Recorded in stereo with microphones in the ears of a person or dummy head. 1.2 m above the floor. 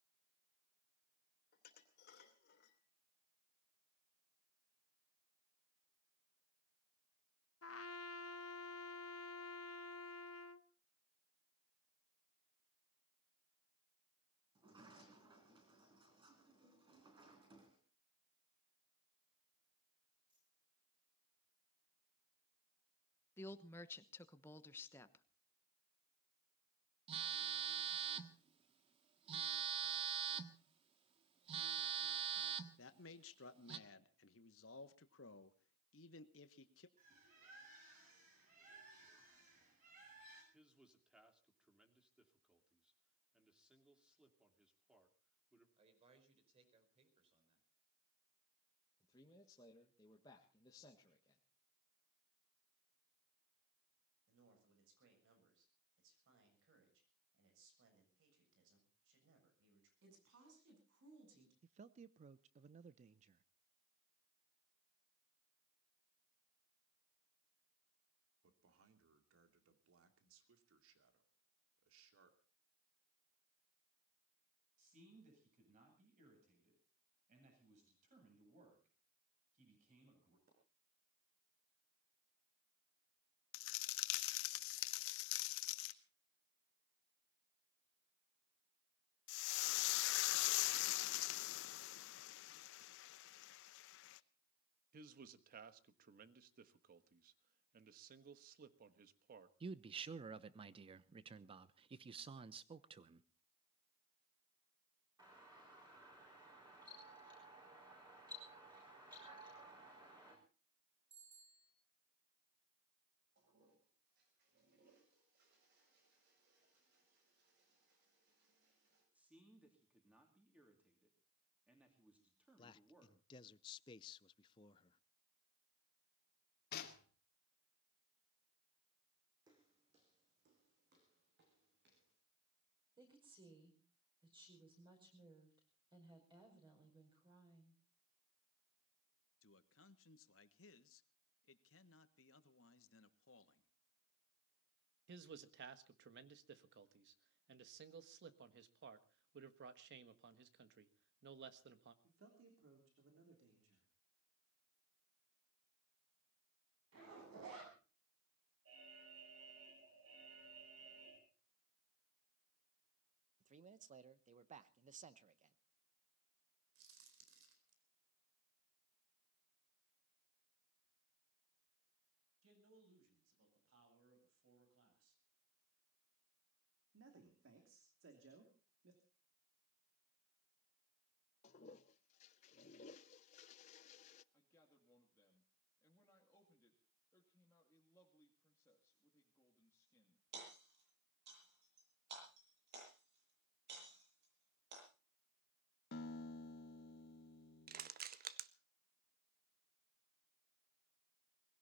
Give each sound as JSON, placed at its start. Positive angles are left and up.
{"t": 1.5, "sound": "dishes clattering", "side_deg": 55, "distance_m": 2.5}
{"t": 7.6, "sound": "a trumpet", "side_deg": 70, "distance_m": 0.9}
{"t": 14.6, "sound": "a sliding door", "side_deg": -25, "distance_m": 3.0}
{"t": 20.3, "sound": "a dropped coin", "side_deg": -40, "distance_m": 7.5}
{"t": 23.4, "sound": "a woman speaking", "side_deg": 20, "distance_m": 1.2}
{"t": 27.1, "sound": "a phone buzzing", "side_deg": -30, "distance_m": 1.3}
{"t": 32.8, "sound": "a man speaking", "side_deg": 75, "distance_m": 1.2}
{"t": 37.0, "sound": "a bird", "side_deg": -40, "distance_m": 9.5}
{"t": 40.5, "sound": "a man speaking", "side_deg": -5, "distance_m": 3.5}
{"t": 45.8, "sound": "a man speaking", "side_deg": -35, "distance_m": 5.0}
{"t": 49.0, "sound": "a man speaking", "side_deg": 25, "distance_m": 1.7}
{"t": 54.3, "sound": "a man speaking", "side_deg": -75, "distance_m": 7.5}
{"t": 60.0, "sound": "a woman speaking", "side_deg": -85, "distance_m": 9.0}
{"t": 61.6, "sound": "a man speaking", "side_deg": -40, "distance_m": 0.7}
{"t": 68.4, "sound": "a man speaking", "side_deg": -80, "distance_m": 2.5}
{"t": 74.8, "sound": "a man speaking", "side_deg": -45, "distance_m": 8.5}
{"t": 80.5, "sound": "a splash", "side_deg": -50, "distance_m": 6.0}
{"t": 83.5, "sound": "a crack", "side_deg": 90, "distance_m": 1.4}
{"t": 89.3, "sound": "frying", "side_deg": 65, "distance_m": 0.6}
{"t": 94.9, "sound": "a man speaking", "side_deg": -50, "distance_m": 1.5}
{"t": 99.6, "sound": "a man speaking", "side_deg": -30, "distance_m": 0.9}
{"t": 105.2, "sound": "a doorbell", "side_deg": -20, "distance_m": 5.5}
{"t": 111.1, "sound": "a bicycle bell", "side_deg": -30, "distance_m": 6.0}
{"t": 113.3, "sound": "a toilet flushing", "side_deg": -55, "distance_m": 8.0}
{"t": 119.2, "sound": "a man speaking", "side_deg": -10, "distance_m": 3.0}
{"t": 122.6, "sound": "a man speaking", "side_deg": 30, "distance_m": 0.6}
{"t": 126.7, "sound": "knocking", "side_deg": 65, "distance_m": 2.5}
{"t": 129.5, "sound": "footsteps", "side_deg": -20, "distance_m": 3.0}
{"t": 133.0, "sound": "a woman speaking", "side_deg": -25, "distance_m": 5.5}
{"t": 139.4, "sound": "a man speaking", "side_deg": 70, "distance_m": 1.4}
{"t": 145.1, "sound": "a man speaking", "side_deg": -65, "distance_m": 1.5}
{"t": 152.0, "sound": "a man speaking", "side_deg": -70, "distance_m": 3.5}
{"t": 156.9, "sound": "a zipper", "side_deg": -90, "distance_m": 8.0}
{"t": 158.7, "sound": "an alarm", "side_deg": -75, "distance_m": 6.5}
{"t": 163.4, "sound": "a man speaking", "side_deg": -40, "distance_m": 0.8}
{"t": 166.8, "sound": "a crack", "side_deg": -85, "distance_m": 4.5}
{"t": 172.4, "sound": "a man speaking", "side_deg": -85, "distance_m": 7.5}
{"t": 176.9, "sound": "a man speaking", "side_deg": -80, "distance_m": 3.0}
{"t": 181.4, "sound": "a toilet flushing", "side_deg": 45, "distance_m": 0.6}
{"t": 184.3, "sound": "a man speaking", "side_deg": 20, "distance_m": 2.5}
{"t": 190.3, "sound": "hammering", "side_deg": -65, "distance_m": 9.5}
{"t": 195.9, "sound": "a guitar", "side_deg": 60, "distance_m": 1.2}
{"t": 197.7, "sound": "crushing", "side_deg": -50, "distance_m": 0.8}